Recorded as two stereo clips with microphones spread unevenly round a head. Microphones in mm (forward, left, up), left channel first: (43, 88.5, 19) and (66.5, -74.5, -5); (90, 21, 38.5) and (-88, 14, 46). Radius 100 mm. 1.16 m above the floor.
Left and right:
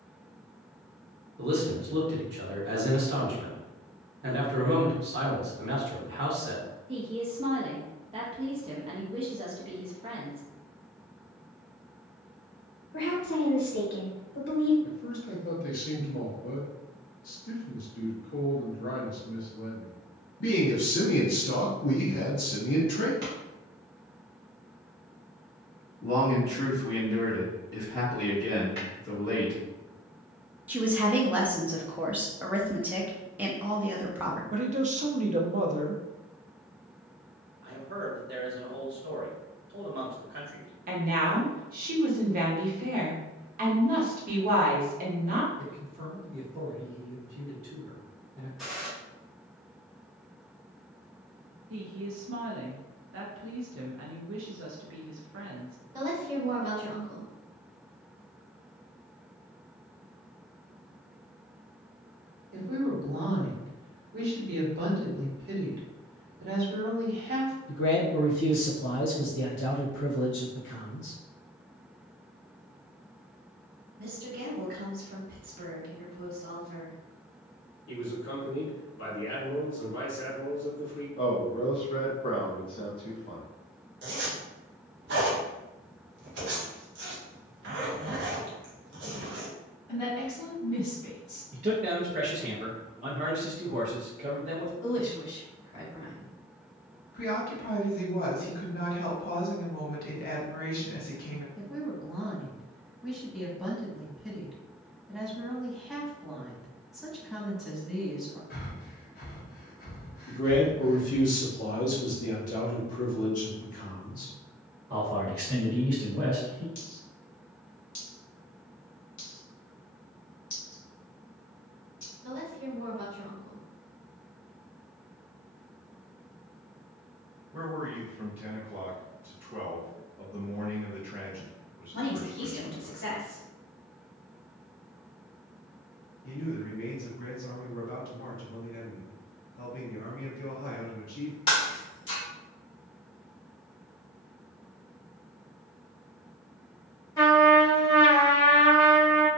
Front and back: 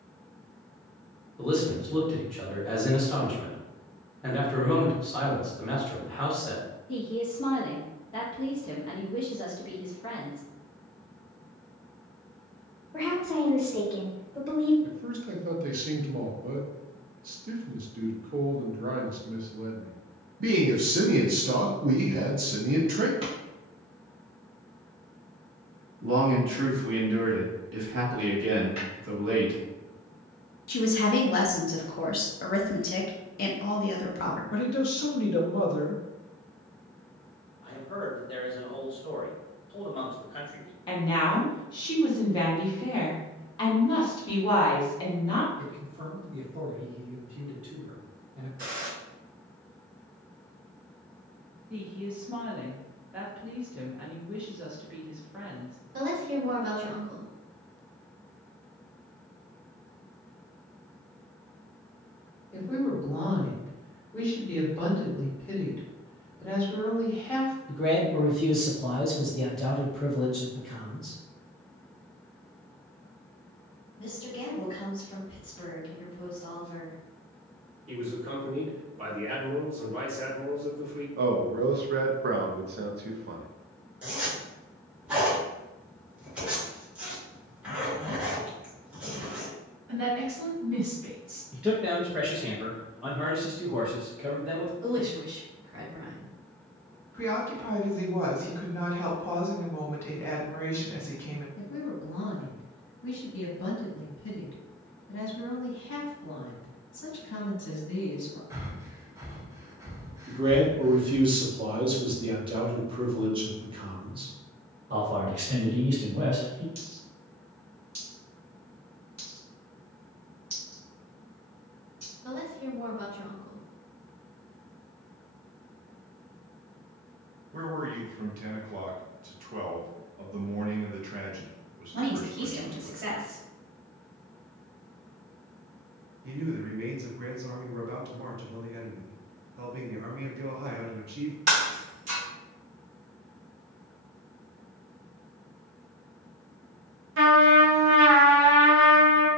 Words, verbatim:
The listeners looked at each other as in astonishment, and after a moment of silence the master of the house said, "See, he is smiling. That pleased him, and he wishes us to be his friends." Perhaps I am mistaken, but believe... At first I thought they seemed small, but stiffness due to cold and dryness misled me. Being of simian stock, we had simian trait. Long in truth we endured it, if haply again, though late. She was having lessons, of course, arithmetic, and all the other proper... But he does so need a mother. I have heard that there is an old story, told amongst the country people. And now she was in Vanity Fair, and must be wise and not... It confirmed the authority he imputed to her, and it... See, he is smiling. That pleased him, and he wishes us to be his friends. Now let's hear more about your uncle. If we were blind, we should be abundantly pitied. But as we're only half... To grant or refuse supplies was the undoubted privilege of the Commons. Mister Gamble comes from Pittsburgh, interposed Oliver. He was accompanied by the admirals and vice admirals of the fleet. Oh, Rosebud Brown would sound too funny. And that excellent Miss Bates. He took down his precious hamper, unharnessed his two horses, covered them with... Wish, wish, cried Brian. Preoccupied as he was, he could not help pausing a moment in admiration as he came in. If we were blind, we should be abundantly pitied. But as we're only half blind, such comments as these are... To grant or refuse supplies was the undoubted privilege of the Commons. How far it extended east and west, he... Now let's hear more about your uncle. Where were you from ten o'clock to twelve of the morning of the tragedy? Money is the keystone to success. He knew the remains of Grant's army were about to march upon the enemy, helping the Army of the Ohio to achieve...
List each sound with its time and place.
1.4 s a man speaking: 85° right, 1.0 m
6.9 s a woman speaking: 50° right, 0.6 m
12.9 s a woman speaking: 90° left, 0.7 m
14.8 s a man speaking: 145° left, 0.6 m
20.4 s a man speaking: 140° left, 0.5 m
23.2 s a pop: 115° right, 0.8 m
26.0 s a man speaking: 175° left, 1.2 m
28.8 s a snare drum: 125° right, 1.1 m
30.7 s a woman speaking: 10° right, 0.5 m
34.5 s a man speaking: 30° right, 0.6 m
37.6 s a man speaking: 60° right, 1.1 m
40.9 s a woman speaking: 60° right, 0.9 m
45.6 s a man speaking: 130° right, 0.8 m
48.6 s a gunshot: straight behind, 0.7 m
51.7 s a woman speaking: 95° right, 0.5 m
55.9 s a woman speaking: 145° right, 1.0 m
62.5 s a woman speaking: 80° right, 1.1 m
67.7 s a man speaking: 90° left, 0.7 m
74.0 s a woman speaking: 60° right, 1.1 m
77.9 s a man speaking: 125° left, 1.0 m
81.2 s a man speaking: 165° left, 0.5 m
84.0 s a zipper: 95° right, 0.9 m
89.9 s a woman speaking: straight behind, 1.2 m
91.5 s a man speaking: 95° right, 0.6 m
94.8 s a woman speaking: 115° left, 1.3 m
97.1 s a woman speaking: 75° left, 0.9 m
101.6 s a woman speaking: 5° left, 1.2 m
108.5 s breathing: 110° left, 0.6 m
110.3 s a man speaking: 130° left, 0.9 m
114.9 s a man speaking: 135° right, 1.0 m
116.8 s a dropped coin: 110° left, 1.4 m
122.2 s a woman speaking: 100° right, 1.0 m
127.5 s a man speaking: 150° right, 0.6 m
131.9 s a woman speaking: 140° left, 1.0 m
136.2 s a man speaking: 145° left, 0.7 m
141.5 s breaking glass: 145° left, 1.1 m
147.2 s a trumpet: 175° left, 0.7 m